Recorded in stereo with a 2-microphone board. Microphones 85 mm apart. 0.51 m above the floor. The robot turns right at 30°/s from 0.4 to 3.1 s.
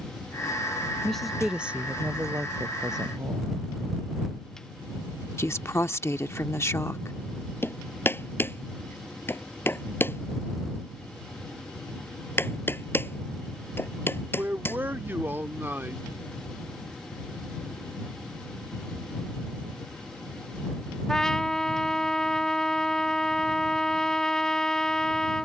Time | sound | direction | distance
1.0 | a woman speaking | 175° left | ?
5.4 | a woman speaking | 30° left (ahead or behind) | ?
7.6 | hammering | 25° left (ahead or behind) | ?
14.4 | a man speaking | 25° right (ahead or behind) | ?
21.1 | a trumpet | 5° left (ahead or behind) | ?